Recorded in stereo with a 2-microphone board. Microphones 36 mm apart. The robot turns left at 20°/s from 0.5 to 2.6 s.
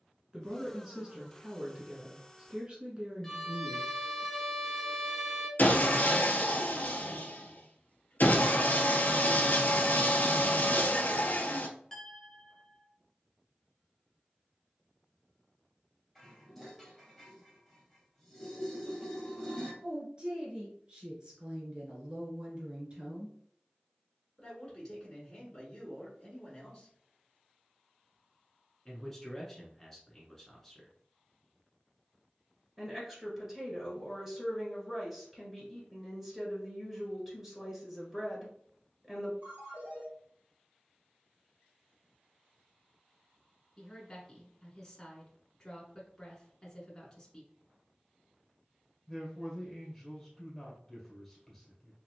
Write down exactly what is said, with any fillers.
The brother and sister cowered together, scarcely daring to breathe. "Oh, Davy!" she exclaimed in a low, wondering tone. "But I won't be taken in hand by you or anyone else." "In which direction?" asked the English officer. "An extra potato or a serving of rice can be eaten instead of the usual two slices of bread, and the..." He heard Becky, at his side, draw a quick breath as if about to speak. "Therefore the angels do not differ specifically."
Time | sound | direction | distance
0.3 | a woman speaking | 25° right (ahead or behind) | 1.2 m
3.2 | a violin | 5° left (ahead or behind) | 0.9 m
5.6 | sawing | 50° left (ahead or behind) | 0.6 m
11.9 | a clink | 10° left (ahead or behind) | 1.1 m
16.1 | dishes clattering | 5° right (ahead or behind) | 1.8 m
19.8 | a woman speaking | 30° right (ahead or behind) | 1.6 m
24.4 | a man speaking | 15° left (ahead or behind) | 1.6 m
28.9 | a man speaking | 5° left (ahead or behind) | 1.2 m
32.8 | a woman speaking | 10° right (ahead or behind) | 1.4 m
39.4 | a ringtone | 60° right (ahead or behind) | 1.7 m
43.8 | a woman speaking | 10° left (ahead or behind) | 1.3 m
49.1 | a man speaking | 5° left (ahead or behind) | 2.0 m